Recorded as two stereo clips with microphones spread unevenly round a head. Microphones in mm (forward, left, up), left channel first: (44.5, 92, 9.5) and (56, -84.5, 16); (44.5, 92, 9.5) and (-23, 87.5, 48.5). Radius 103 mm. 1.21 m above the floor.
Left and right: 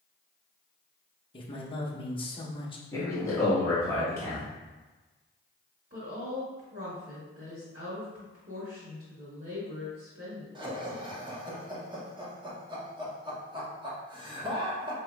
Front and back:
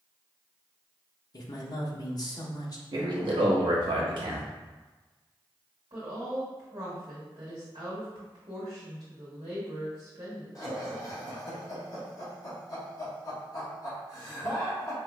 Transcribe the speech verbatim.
If my love means so much, very little will require the count. But all profit that is out of proportion to the labor expended.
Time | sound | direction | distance
1.3 | a man speaking | 30° left | 0.9 m
2.9 | a man speaking | 170° left | 1.1 m
5.9 | a woman speaking | 135° right | 1.3 m
10.6 | laughter | 20° right | 1.3 m